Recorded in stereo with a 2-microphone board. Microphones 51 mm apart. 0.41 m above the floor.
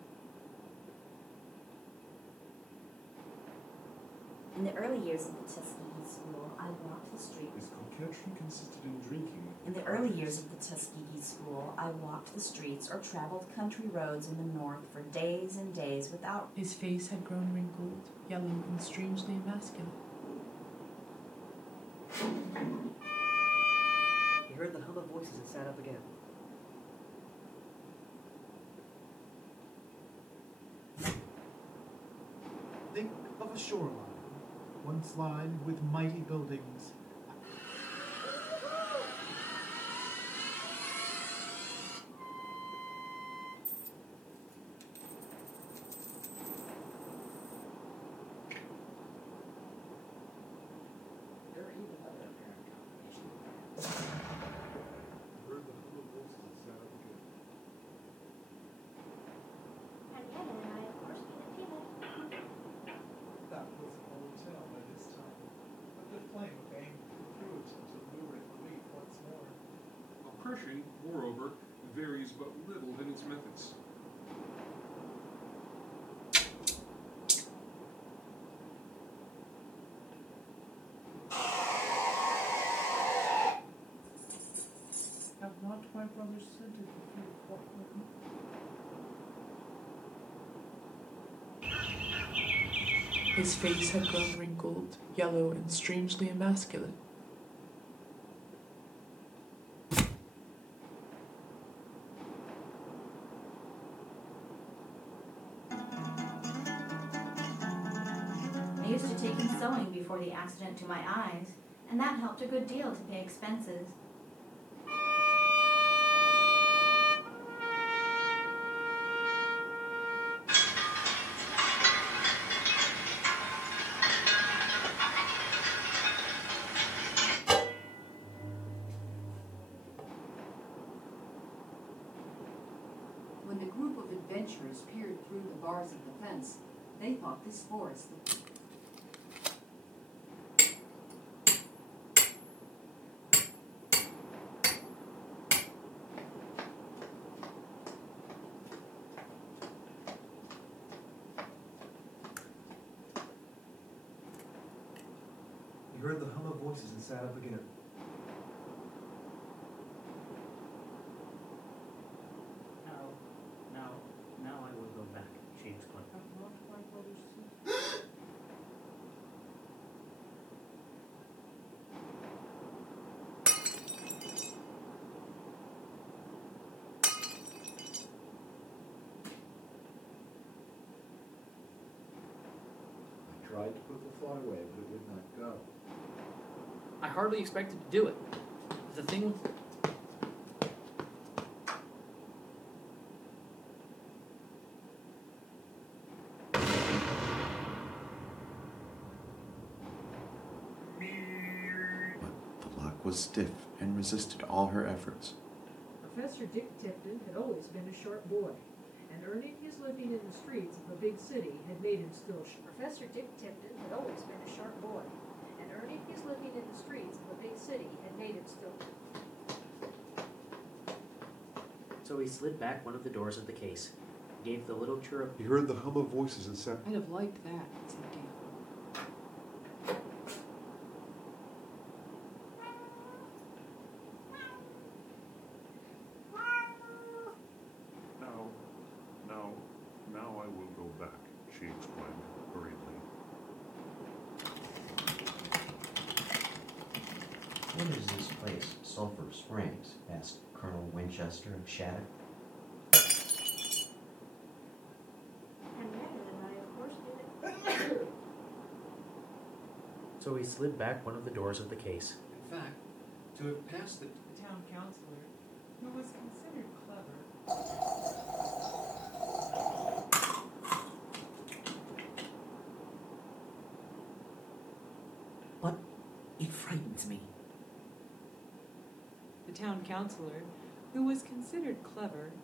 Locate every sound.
4.6 s a woman speaking: centre (ahead or behind), 0.8 m; by 7.4 s 55° left (ahead or behind), 4 m
7.5 s a man speaking: 80° left, 6 m
9.7 s a woman speaking: 50° left (ahead or behind), 2.5 m
16.6 s a woman speaking: 5° left (ahead or behind), 1.8 m
20.2 s footsteps: 75° left (ahead or behind), 2.5 m; by 22.9 s 60° left (ahead or behind), 1.1 m
23.0 s a violin: 20° left (ahead or behind), 1.6 m
24.5 s a man speaking: 35° left (ahead or behind), 1.2 m
31.0 s tearing paper: 65° left (ahead or behind), 4.5 m
32.9 s a man speaking: 20° right (ahead or behind), 1.2 m
37.4 s a splash: 45° left (ahead or behind), 1.0 m
42.1 s a trumpet: 75° left (ahead or behind), 2.5 m
43.6 s a dropped coin: 80° left, 0.9 m
48.5 s a finger snap: 80° left, 5.5 m
51.5 s a man speaking: 70° left (ahead or behind), 5 m
53.8 s an explosion: 60° left (ahead or behind), 1.2 m
55.4 s a man speaking: 60° left (ahead or behind), 4.5 m
60.1 s a woman speaking: 75° left (ahead or behind), 4.5 m
62.0 s a cough: 30° left (ahead or behind), 2.5 m
63.5 s a woman speaking: 50° left (ahead or behind), 2.5 m
70.2 s a man speaking: 75° left (ahead or behind), 4.5 m
76.3 s a splash: 15° right (ahead or behind), 0.8 m
81.3 s sawing: 70° left (ahead or behind), 3 m
84.0 s a bell: 35° left (ahead or behind), 0.8 m
85.4 s a woman speaking: 55° left (ahead or behind), 2.5 m
91.6 s a bird: 20° right (ahead or behind), 0.8 m
93.4 s a woman speaking: centre (ahead or behind), 1.1 m
99.9 s tearing paper: 5° left (ahead or behind), 0.5 m
105.7 s a guitar: 80° left, 0.9 m
108.8 s a woman speaking: 60° left (ahead or behind), 3.5 m
114.9 s a violin: 35° left (ahead or behind), 2 m
117.2 s a trumpet: 25° left (ahead or behind), 1.2 m
120.5 s a chime: 55° left (ahead or behind), 2.5 m
127.5 s a bell: 15° right (ahead or behind), 0.8 m
133.4 s a woman speaking: 70° left (ahead or behind), 4 m
138.3 s tape being pulled: 20° right (ahead or behind), 0.6 m
140.6 s hammering: 60° left (ahead or behind), 2 m
146.2 s running footsteps: 75° left (ahead or behind), 1.8 m; by 153.4 s 70° left (ahead or behind), 6 m
152.4 s a crack: 5° right (ahead or behind), 0.7 m
155.9 s a man speaking: 75° left (ahead or behind), 4 m
162.8 s a man speaking: 65° left (ahead or behind), 3 m
166.1 s a woman speaking: 60° left (ahead or behind), 3.5 m
167.7 s a gasp: 15° left (ahead or behind), 1.6 m
173.5 s breaking glass: 20° right (ahead or behind), 0.6 m
179.2 s crushing: 65° left (ahead or behind), 4.5 m
183.2 s a man speaking: 75° left (ahead or behind), 4 m
187.0 s a man speaking: centre (ahead or behind), 1.0 m
188.3 s running footsteps: 65° left (ahead or behind), 1.8 m; by 191.5 s 5° right (ahead or behind), 1.0 m
191.7 s a clap: 75° left (ahead or behind), 2 m
196.5 s an explosion: 5° left (ahead or behind), 1.3 m
200.8 s singing: 55° left (ahead or behind), 2 m
202.2 s a man speaking: 5° left (ahead or behind), 0.8 m
206.0 s a woman speaking: 60° left (ahead or behind), 4.5 m
212.7 s a woman speaking: 65° left (ahead or behind), 2.5 m
218.8 s running footsteps: 75° left (ahead or behind), 4.5 m; by 221.9 s 80° left, 2.5 m
222.1 s a man speaking: 20° left (ahead or behind), 0.9 m
225.4 s a man speaking: 10° right (ahead or behind), 0.9 m
226.8 s a woman speaking: 15° left (ahead or behind), 1.1 m
228.9 s a microwave: 75° left (ahead or behind), 3 m
230.3 s a snare drum: 70° left (ahead or behind), 1.3 m
232.6 s a cat meowing: 85° left, 3 m
238.2 s a man speaking: 20° left (ahead or behind), 0.9 m
244.4 s typing on a keyboard: 75° left (ahead or behind), 0.7 m
247.7 s a man speaking: 30° left (ahead or behind), 2.5 m
252.9 s breaking glass: 5° left (ahead or behind), 1.3 m
255.7 s a woman speaking: 60° left (ahead or behind), 4.5 m
257.4 s a sneeze: 55° left (ahead or behind), 2.5 m
260.2 s a man speaking: 35° right (ahead or behind), 0.9 m
262.3 s a man speaking: 40° left (ahead or behind), 2.5 m
264.3 s a woman speaking: 60° left (ahead or behind), 3 m
267.5 s boiling: 30° left (ahead or behind), 1.6 m
270.1 s chewing: 50° left (ahead or behind), 1.5 m
275.6 s a man speaking: 40° left (ahead or behind), 1.0 m
279.5 s a woman speaking: 5° left (ahead or behind), 1.0 m